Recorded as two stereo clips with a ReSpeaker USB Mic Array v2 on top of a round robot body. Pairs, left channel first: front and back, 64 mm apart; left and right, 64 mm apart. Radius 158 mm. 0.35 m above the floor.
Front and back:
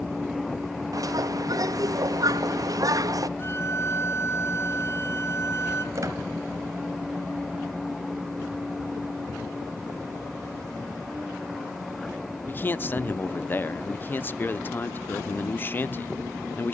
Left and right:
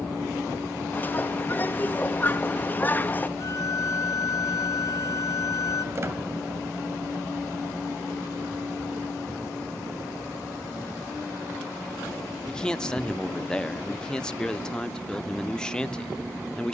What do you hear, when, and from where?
0.9 s a bird: 150° left, 0.7 m
3.4 s a violin: 50° left, 1.6 m
6.0 s a squeak: 135° right, 2.5 m
12.5 s a man speaking: 20° left, 0.9 m